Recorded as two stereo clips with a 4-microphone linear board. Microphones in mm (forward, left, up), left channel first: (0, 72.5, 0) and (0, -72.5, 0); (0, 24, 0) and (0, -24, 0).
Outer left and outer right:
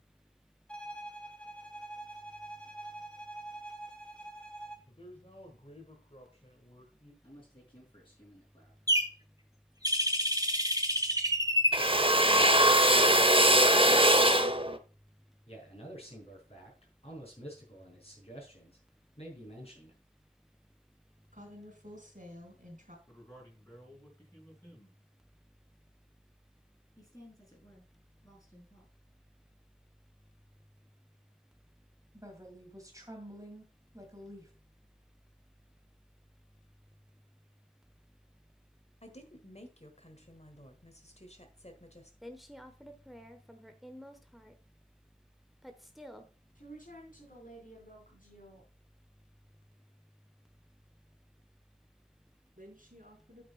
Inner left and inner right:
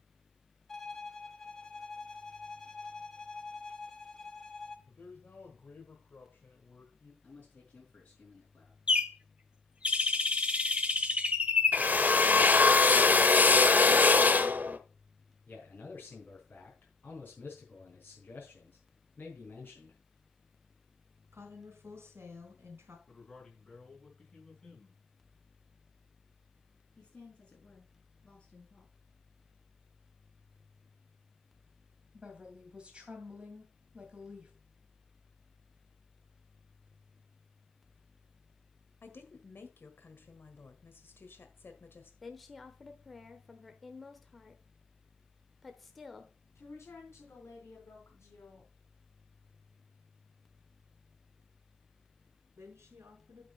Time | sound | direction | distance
0.7 | a violin | 10° left (ahead or behind) | 1.4 m
4.9 | a man speaking | 40° left (ahead or behind) | 1.7 m
7.2 | a man speaking | 35° left (ahead or behind) | 5.5 m
8.9 | a bird | 25° right (ahead or behind) | 1.1 m
11.7 | a drill | 40° right (ahead or behind) | 0.8 m
15.5 | a man speaking | 45° left (ahead or behind) | 4.5 m
21.3 | a woman speaking | 65° right (ahead or behind) | 3.5 m
23.1 | a man speaking | 20° left (ahead or behind) | 4 m
27.0 | a woman speaking | 25° left (ahead or behind) | 6 m
32.1 | a woman speaking | 25° right (ahead or behind) | 2.5 m
39.0 | a woman speaking | 50° left (ahead or behind) | 1.5 m
42.2 | a woman speaking | centre (ahead or behind) | 1.0 m
46.5 | a woman speaking | 70° left (ahead or behind) | 3.5 m
52.6 | a woman speaking | 75° right (ahead or behind) | 3 m